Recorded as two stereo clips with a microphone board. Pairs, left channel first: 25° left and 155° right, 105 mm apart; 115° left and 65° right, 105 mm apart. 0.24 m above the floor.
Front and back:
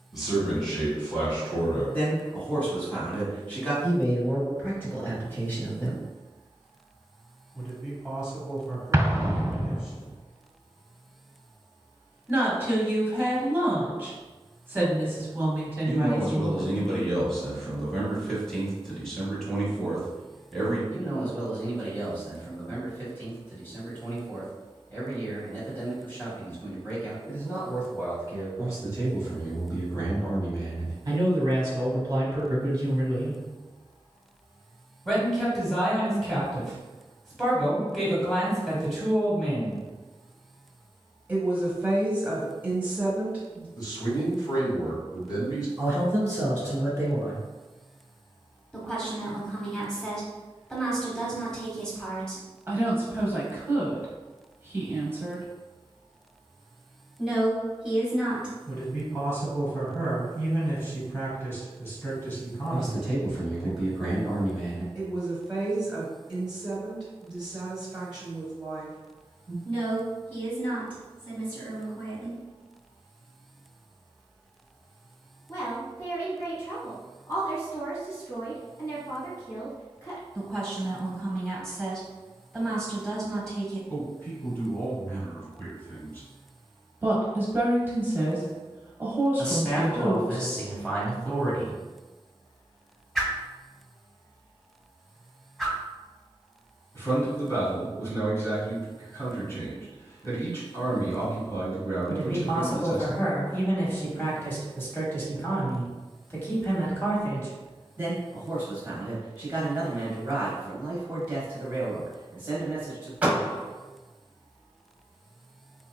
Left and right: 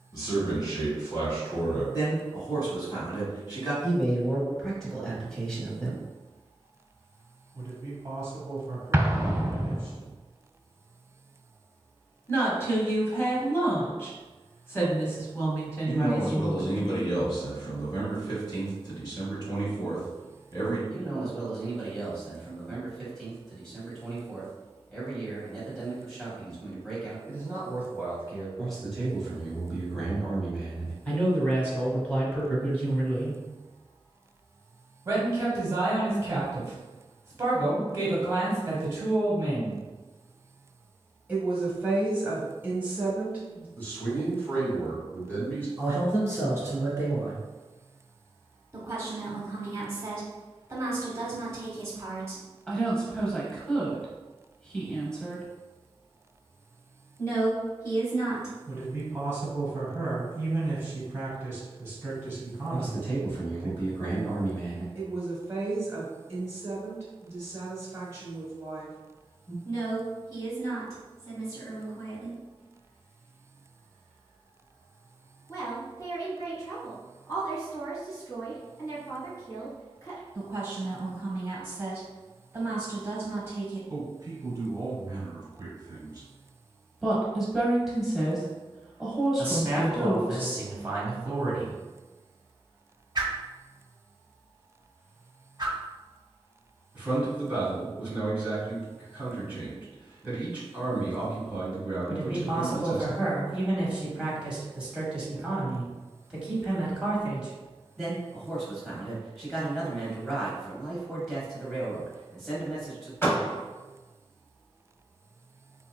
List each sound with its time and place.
0.1 s a man speaking: 120° left, 1.9 m; by 1.8 s 50° left, 1.6 m
1.9 s a man speaking: 90° left, 1.4 m
3.8 s a man speaking: 35° left, 1.1 m
7.5 s a man speaking: 85° right, 1.0 m
8.9 s an explosion: 115° right, 0.5 m
12.3 s a woman speaking: 150° left, 1.0 m
15.8 s a man speaking: 105° left, 1.2 m
20.9 s a man speaking: 30° left, 1.3 m
27.3 s a man speaking: 20° right, 1.4 m
28.6 s a man speaking: 25° left, 1.1 m
31.1 s a man speaking: 175° left, 1.3 m
35.0 s a man speaking: 70° right, 1.2 m
41.3 s a woman speaking: 115° right, 1.1 m
43.8 s a man speaking: 45° left, 1.7 m
45.8 s a man speaking: 110° right, 1.2 m
48.7 s a woman speaking: 50° right, 1.0 m
52.7 s a woman speaking: 175° right, 1.0 m
57.2 s a woman speaking: 130° left, 1.3 m
58.7 s a man speaking: 20° right, 1.6 m
62.7 s a man speaking: 110° left, 1.1 m
65.0 s a woman speaking: 95° right, 1.0 m
69.7 s a woman speaking: 85° left, 2.0 m
75.5 s a woman speaking: 70° left, 1.7 m
80.3 s a woman speaking: 65° right, 1.6 m
83.9 s a man speaking: 40° right, 1.3 m
87.0 s a woman speaking: 150° right, 1.0 m
89.4 s a man speaking: 40° right, 1.1 m
93.2 s a whoosh: 65° right, 1.1 m
97.0 s a man speaking: 10° right, 1.7 m
102.1 s a man speaking: 5° right, 1.0 m
108.0 s a man speaking: 160° right, 1.0 m
113.2 s a door slam: 145° left, 0.7 m